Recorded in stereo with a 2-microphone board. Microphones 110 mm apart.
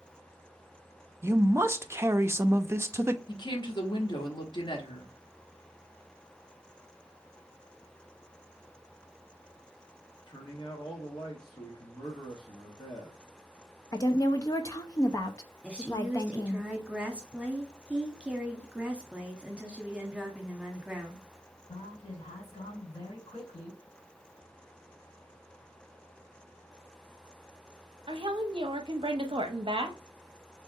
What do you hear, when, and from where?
1.2 s a man speaking: 25° right (ahead or behind), 0.5 m
3.3 s a woman speaking: 45° left (ahead or behind), 1.4 m
10.3 s a man speaking: 45° left (ahead or behind), 1.4 m
13.9 s a woman speaking: 30° left (ahead or behind), 0.7 m
15.6 s a woman speaking: 10° right (ahead or behind), 1.2 m
21.7 s a man speaking: 70° left (ahead or behind), 3 m
28.1 s a woman speaking: 50° right (ahead or behind), 0.9 m